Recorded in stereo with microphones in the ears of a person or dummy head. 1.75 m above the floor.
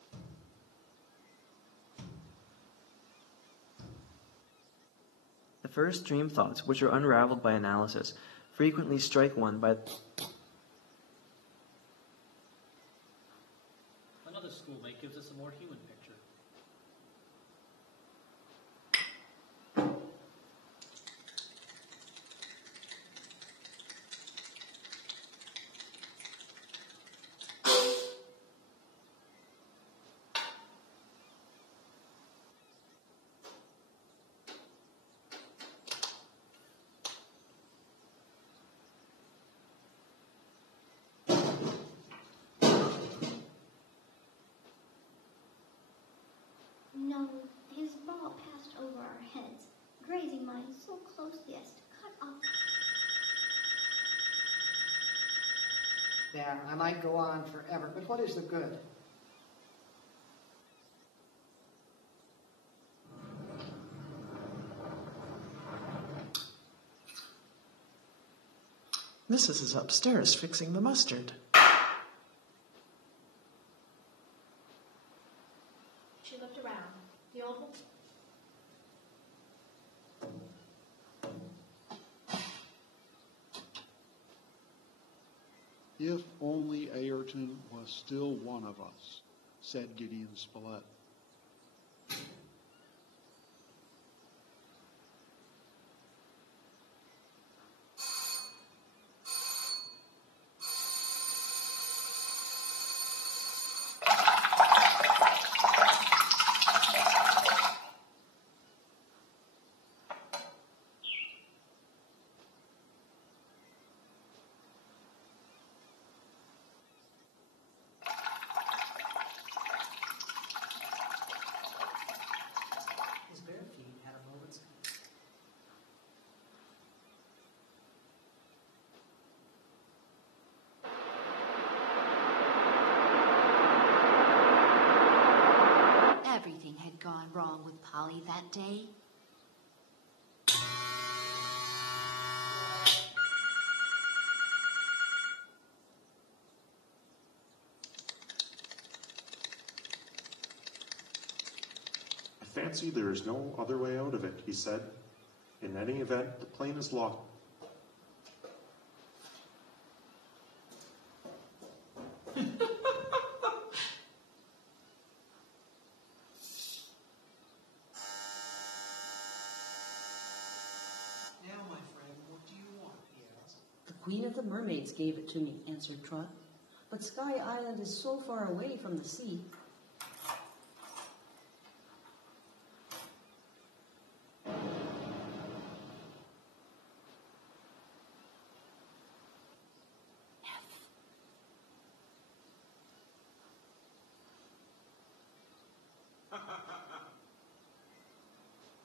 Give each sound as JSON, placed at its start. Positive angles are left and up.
{"t": 0.1, "sound": "a thud", "side_deg": -50, "distance_m": 3.0}
{"t": 5.6, "sound": "a man speaking", "side_deg": 80, "distance_m": 0.5}
{"t": 9.9, "sound": "writing", "side_deg": -30, "distance_m": 0.7}
{"t": 14.2, "sound": "a man speaking", "side_deg": 40, "distance_m": 1.3}
{"t": 18.9, "sound": "tapping", "side_deg": -80, "distance_m": 3.0}
{"t": 20.8, "sound": "a finger snap", "side_deg": -30, "distance_m": 1.5}
{"t": 27.6, "sound": "a snare drum", "side_deg": -65, "distance_m": 6.0}
{"t": 30.4, "sound": "tapping", "side_deg": 5, "distance_m": 4.0}
{"t": 33.4, "sound": "a gunshot", "side_deg": -50, "distance_m": 2.5}
{"t": 35.9, "sound": "a crack", "side_deg": -50, "distance_m": 1.8}
{"t": 41.3, "sound": "a thud", "side_deg": -45, "distance_m": 6.0}
{"t": 46.9, "sound": "a woman speaking", "side_deg": 40, "distance_m": 2.5}
{"t": 52.4, "sound": "an alarm clock", "side_deg": -35, "distance_m": 4.0}
{"t": 56.3, "sound": "a man speaking", "side_deg": 35, "distance_m": 1.9}
{"t": 63.0, "sound": "snoring", "side_deg": -10, "distance_m": 3.0}
{"t": 66.3, "sound": "chewing", "side_deg": -35, "distance_m": 2.0}
{"t": 69.3, "sound": "a woman speaking", "side_deg": -65, "distance_m": 0.6}
{"t": 71.5, "sound": "a clap", "side_deg": 50, "distance_m": 1.9}
{"t": 76.2, "sound": "a woman speaking", "side_deg": -35, "distance_m": 4.5}
{"t": 77.7, "sound": "tapping", "side_deg": -65, "distance_m": 1.8}
{"t": 81.9, "sound": "a cupboard door", "side_deg": -35, "distance_m": 0.5}
{"t": 86.0, "sound": "a man speaking", "side_deg": 40, "distance_m": 0.6}
{"t": 92.1, "sound": "a microwave", "side_deg": 30, "distance_m": 2.5}
{"t": 98.0, "sound": "a doorbell", "side_deg": -35, "distance_m": 7.5}
{"t": 104.0, "sound": "dripping", "side_deg": 0, "distance_m": 1.3}
{"t": 107.8, "sound": "cutlery clinking", "side_deg": -10, "distance_m": 2.5}
{"t": 111.0, "sound": "a bird", "side_deg": 25, "distance_m": 2.5}
{"t": 118.0, "sound": "dripping", "side_deg": 55, "distance_m": 1.1}
{"t": 123.3, "sound": "a man speaking", "side_deg": -65, "distance_m": 2.5}
{"t": 124.8, "sound": "chewing", "side_deg": -45, "distance_m": 0.9}
{"t": 130.8, "sound": "a whoosh", "side_deg": -75, "distance_m": 0.9}
{"t": 136.2, "sound": "a woman speaking", "side_deg": -70, "distance_m": 0.7}
{"t": 140.5, "sound": "a buzzer", "side_deg": 20, "distance_m": 2.5}
{"t": 143.2, "sound": "a phone ringing", "side_deg": -15, "distance_m": 1.2}
{"t": 147.8, "sound": "a finger snap", "side_deg": 25, "distance_m": 1.0}
{"t": 152.4, "sound": "a man speaking", "side_deg": -5, "distance_m": 0.9}
{"t": 157.2, "sound": "footsteps", "side_deg": -55, "distance_m": 3.0}
{"t": 162.3, "sound": "a giggle", "side_deg": -15, "distance_m": 2.0}
{"t": 166.3, "sound": "a dropped coin", "side_deg": -20, "distance_m": 5.5}
{"t": 167.9, "sound": "a buzzer", "side_deg": -55, "distance_m": 1.3}
{"t": 171.4, "sound": "a woman speaking", "side_deg": -35, "distance_m": 4.0}
{"t": 173.9, "sound": "a woman speaking", "side_deg": -20, "distance_m": 1.3}
{"t": 179.5, "sound": "keys jangling", "side_deg": -70, "distance_m": 3.5}
{"t": 184.4, "sound": "an explosion", "side_deg": -40, "distance_m": 6.5}
{"t": 190.4, "sound": "whispering", "side_deg": -25, "distance_m": 0.6}
{"t": 196.3, "sound": "laughter", "side_deg": 10, "distance_m": 3.0}